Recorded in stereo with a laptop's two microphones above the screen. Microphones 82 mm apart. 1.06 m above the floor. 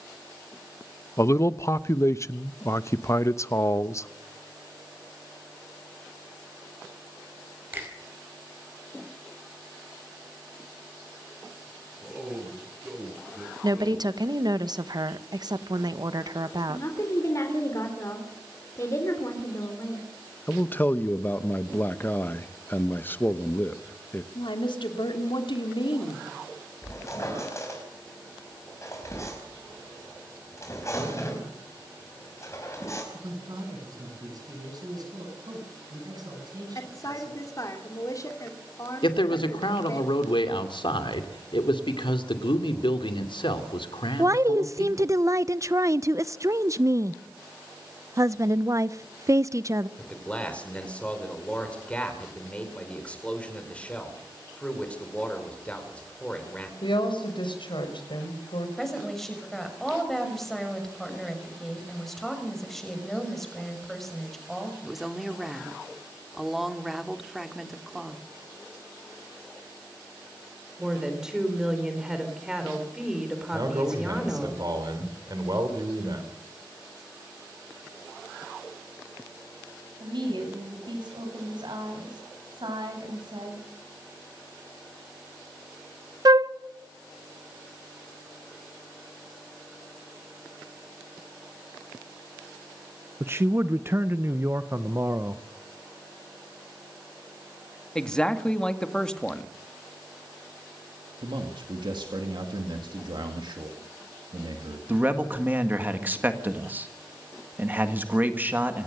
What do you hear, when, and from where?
1.2 s a man speaking: 35° left (ahead or behind), 0.9 m
7.7 s a finger snap: 25° right (ahead or behind), 4.5 m
12.0 s a man speaking: 15° right (ahead or behind), 9 m
13.6 s a woman speaking: 55° right (ahead or behind), 1.3 m
16.7 s a woman speaking: 40° left (ahead or behind), 3.5 m
20.5 s a man speaking: 25° left (ahead or behind), 0.8 m
24.4 s a woman speaking: 80° left, 3 m
26.8 s a squeak: 35° left (ahead or behind), 5.5 m
33.1 s a man speaking: 55° right (ahead or behind), 8 m
36.8 s a woman speaking: 45° left (ahead or behind), 2.5 m
39.0 s a man speaking: 85° left, 2.5 m
44.2 s a woman speaking: 40° right (ahead or behind), 0.6 m
50.0 s a man speaking: 15° left (ahead or behind), 4.5 m
56.8 s a woman speaking: 85° left, 5 m
58.8 s a woman speaking: 5° left (ahead or behind), 6.5 m
64.8 s a woman speaking: centre (ahead or behind), 2.5 m
70.8 s a woman speaking: 10° right (ahead or behind), 3.5 m
73.5 s a man speaking: 50° right (ahead or behind), 3.5 m
80.0 s a woman speaking: 65° right (ahead or behind), 8 m
86.2 s a flute: 55° right (ahead or behind), 0.6 m
93.2 s a man speaking: 30° right (ahead or behind), 0.9 m
98.0 s a man speaking: 10° left (ahead or behind), 2 m
101.2 s a man speaking: 70° right (ahead or behind), 2 m
104.9 s a man speaking: 20° right (ahead or behind), 1.7 m